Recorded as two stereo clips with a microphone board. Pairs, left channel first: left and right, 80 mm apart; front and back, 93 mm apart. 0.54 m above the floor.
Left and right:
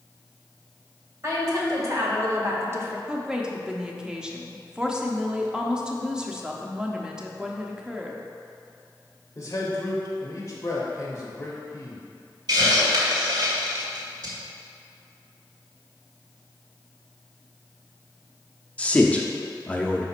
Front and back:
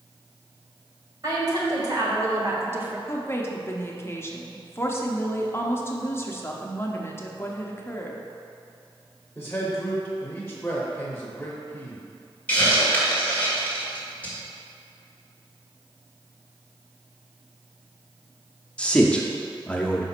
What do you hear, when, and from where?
1.2 s a woman speaking: 135° right, 2.0 m; by 3.0 s 120° right, 0.7 m
3.1 s a woman speaking: 20° right, 0.7 m
9.3 s a man speaking: 65° left, 0.9 m
12.5 s a hiss: 70° right, 1.5 m
18.8 s a man speaking: 55° left, 0.6 m